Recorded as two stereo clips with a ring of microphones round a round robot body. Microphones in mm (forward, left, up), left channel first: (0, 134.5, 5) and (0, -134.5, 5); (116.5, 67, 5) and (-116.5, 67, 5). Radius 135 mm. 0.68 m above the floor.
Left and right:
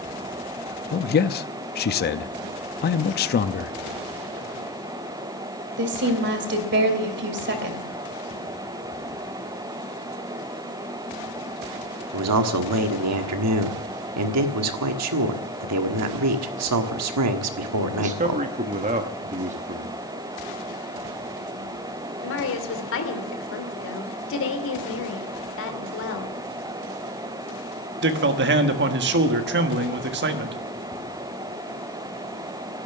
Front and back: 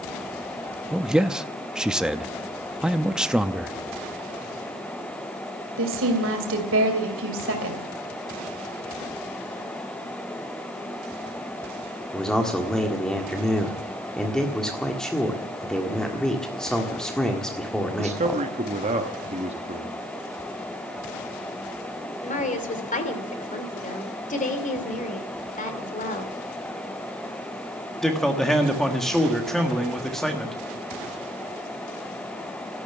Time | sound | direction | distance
0.9 | a man speaking | 95° left | 0.6 m
5.8 | a woman speaking | 140° right | 2.5 m
12.1 | a man speaking | 90° right | 1.5 m
18.0 | a man speaking | 135° right | 1.1 m
22.2 | a woman speaking | 50° left | 2.5 m
28.0 | a man speaking | 90° right | 1.4 m